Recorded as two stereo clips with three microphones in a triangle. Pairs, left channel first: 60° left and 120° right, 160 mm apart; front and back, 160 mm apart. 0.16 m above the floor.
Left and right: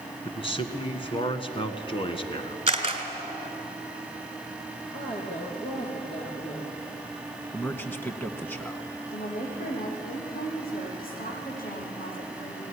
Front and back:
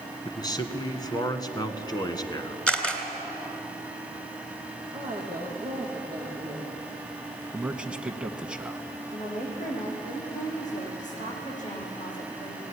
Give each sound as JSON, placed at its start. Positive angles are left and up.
{"t": 0.2, "sound": "a man speaking", "azimuth_deg": 45, "distance_m": 1.5}
{"t": 2.7, "sound": "a camera shutter", "azimuth_deg": -80, "distance_m": 2.5}
{"t": 4.9, "sound": "a woman speaking", "azimuth_deg": 95, "distance_m": 4.0}
{"t": 7.5, "sound": "a man speaking", "azimuth_deg": 110, "distance_m": 1.1}
{"t": 9.1, "sound": "a woman speaking", "azimuth_deg": 40, "distance_m": 6.0}